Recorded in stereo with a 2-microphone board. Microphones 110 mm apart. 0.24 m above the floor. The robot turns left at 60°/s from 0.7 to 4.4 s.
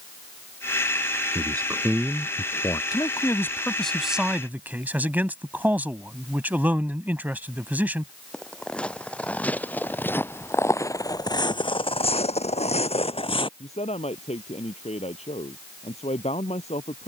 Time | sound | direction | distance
1.4 | a man speaking | 130° right | ?
2.9 | a man speaking | 65° left | ?
8.3 | footsteps | 5° left (ahead or behind) | ?
13.6 | a man speaking | 80° left | ?